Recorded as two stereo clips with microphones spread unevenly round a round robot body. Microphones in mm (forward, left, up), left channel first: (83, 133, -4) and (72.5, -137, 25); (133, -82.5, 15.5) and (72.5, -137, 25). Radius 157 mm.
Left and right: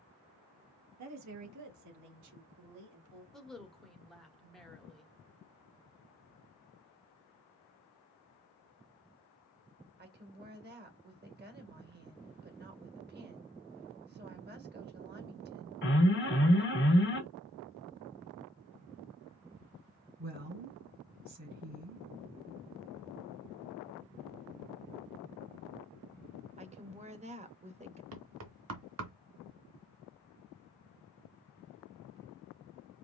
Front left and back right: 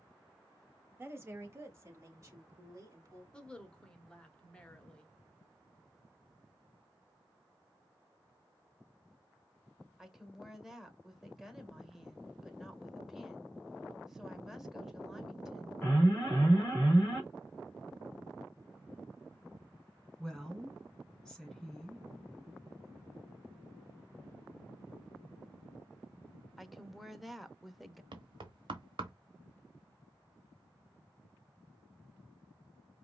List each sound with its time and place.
1.0 s a woman speaking: 75° right, 1.6 m; by 3.2 s 85° right, 3 m
3.3 s a woman speaking: 20° left, 1.4 m
10.0 s a woman speaking: 45° right, 1.9 m
15.8 s an alarm: 110° left, 1.8 m
20.2 s a woman speaking: 45° right, 2.5 m
26.6 s a woman speaking: 35° right, 0.9 m
28.1 s knocking: 135° right, 1.0 m